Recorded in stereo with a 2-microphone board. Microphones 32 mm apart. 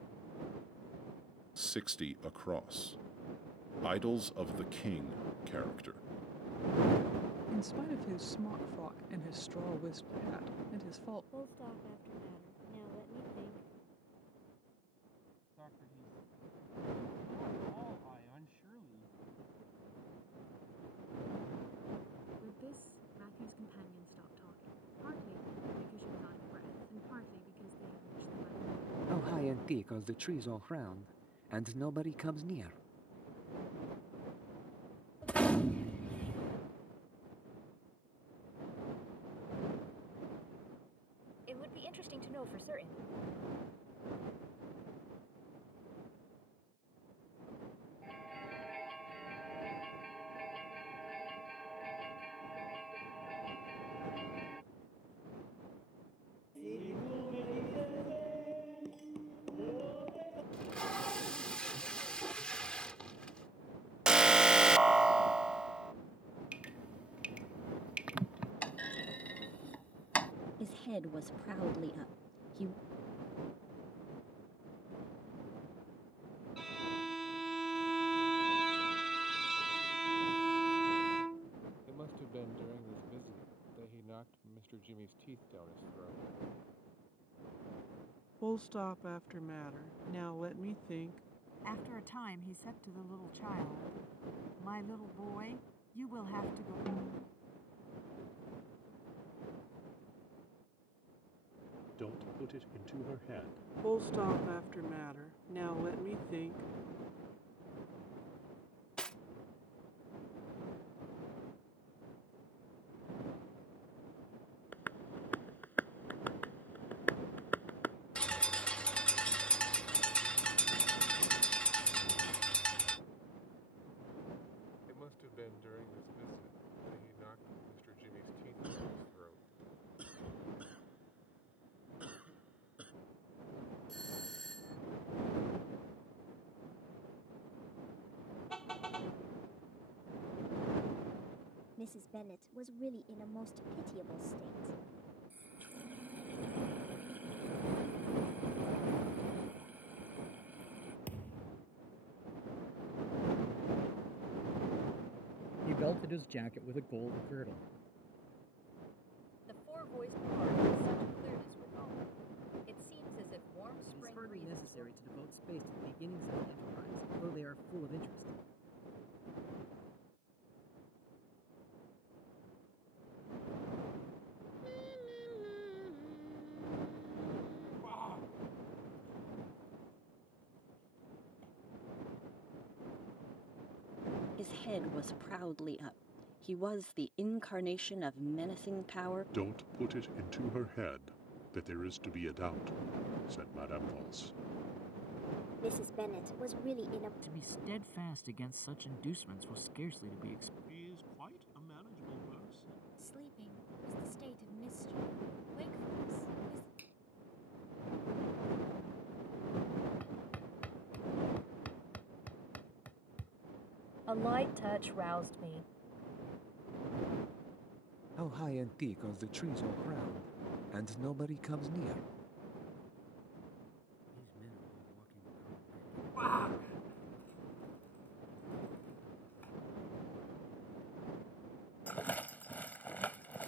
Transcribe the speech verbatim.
sixty across. Idols of the King character. In spite of his smock frock and his straw wisp hat, and his fault... Full stop after matter. Now let me think. Socrates. Not all, Ion, surely. With this, Matthew's companion stopped talking. Partly because she was out of breath, and partly because they had reached the weapon. How high and thick are the trees all round, and nobody comes near. It would be interesting to know for certain. His head was proudly up. He... It must have been during this visit that he knocked Mister Jimmy's teeth down his throat. Full stop after matter. Now let me think. After a time, he said to the little child, "My little boy, you will have to go." Don't put it into her head. Full stop after matter. Now let me think. It must have been during this visit that he knocked Mister Jimmy's teeth out of his throat. Missus Bennet was really in a most pitiable state. He belted his jacket with a gold girdle. The four-voiced part with such clearness recalled. It seems as if warm spring breezes... It is hardly necessary to devote space to the beginnings of the enterprise, though they are full of interest. His head was proudly up. He was the incarnation of menacing power. Don't put it into her head that there is to be a doubt, said Madame Valls. Missus Bennet was really in a... To be steadfast against such inducements was scarcely to be expected. He is quite a manageable person. Sleeping is the state of mystery. Wakefulness is... A light touch roused me. How high and thick are the trees all round, and nobody comes near. These men are all walking around. Ah!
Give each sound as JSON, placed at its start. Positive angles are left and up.
{"t": 1.6, "sound": "a man speaking", "side_deg": -25}
{"t": 7.5, "sound": "a woman speaking", "side_deg": -5}
{"t": 11.3, "sound": "a woman speaking", "side_deg": 80}
{"t": 15.6, "sound": "a man speaking", "side_deg": -35}
{"t": 22.4, "sound": "a woman speaking", "side_deg": -70}
{"t": 29.1, "sound": "a man speaking", "side_deg": -45}
{"t": 35.2, "sound": "a gunshot", "side_deg": 45}
{"t": 41.5, "sound": "a woman speaking", "side_deg": -75}
{"t": 48.0, "sound": "a bell", "side_deg": 5}
{"t": 56.5, "sound": "laughter", "side_deg": -5}
{"t": 60.5, "sound": "tape being pulled", "side_deg": 30}
{"t": 64.1, "sound": "an alarm", "side_deg": -25}
{"t": 66.5, "sound": "dripping", "side_deg": -40}
{"t": 68.6, "sound": "a clunk", "side_deg": 50}
{"t": 70.6, "sound": "a woman speaking", "side_deg": 10}
{"t": 76.6, "sound": "a violin", "side_deg": -5}
{"t": 81.9, "sound": "a man speaking", "side_deg": -65}
{"t": 88.4, "sound": "a woman speaking", "side_deg": 30}
{"t": 91.6, "sound": "a woman speaking", "side_deg": 80}
{"t": 96.9, "sound": "a snare drum", "side_deg": 30}
{"t": 102.0, "sound": "a man speaking", "side_deg": -15}
{"t": 103.8, "sound": "a woman speaking", "side_deg": -70}
{"t": 109.0, "sound": "cutlery clinking", "side_deg": 25}
{"t": 114.7, "sound": "tapping", "side_deg": 75}
{"t": 118.2, "sound": "a bird", "side_deg": 35}
{"t": 124.9, "sound": "a man speaking", "side_deg": 70}
{"t": 128.6, "sound": "a cough", "side_deg": -45}
{"t": 133.9, "sound": "a doorbell", "side_deg": 15}
{"t": 138.5, "sound": "a car horn", "side_deg": 15}
{"t": 141.8, "sound": "a woman speaking", "side_deg": 20}
{"t": 145.3, "sound": "a running tap", "side_deg": -65}
{"t": 151.1, "sound": "a thud", "side_deg": 60}
{"t": 155.7, "sound": "a man speaking", "side_deg": 80}
{"t": 159.5, "sound": "a woman speaking", "side_deg": 65}
{"t": 163.9, "sound": "a man speaking", "side_deg": 85}
{"t": 174.6, "sound": "singing", "side_deg": -20}
{"t": 177.8, "sound": "a shout", "side_deg": 55}
{"t": 184.4, "sound": "a woman speaking", "side_deg": 35}
{"t": 189.3, "sound": "a man speaking", "side_deg": -5}
{"t": 195.6, "sound": "a woman speaking", "side_deg": -45}
{"t": 197.2, "sound": "a man speaking", "side_deg": 85}
{"t": 200.7, "sound": "a man speaking", "side_deg": 15}
{"t": 203.0, "sound": "a woman speaking", "side_deg": 10}
{"t": 206.8, "sound": "a finger snap", "side_deg": -70}
{"t": 210.0, "sound": "hammering", "side_deg": 55}
{"t": 214.1, "sound": "a woman speaking", "side_deg": -75}
{"t": 218.2, "sound": "a man speaking", "side_deg": -15}
{"t": 224.1, "sound": "a man speaking", "side_deg": 70}
{"t": 226.2, "sound": "a shout", "side_deg": 75}
{"t": 231.9, "sound": "a rattle", "side_deg": 70}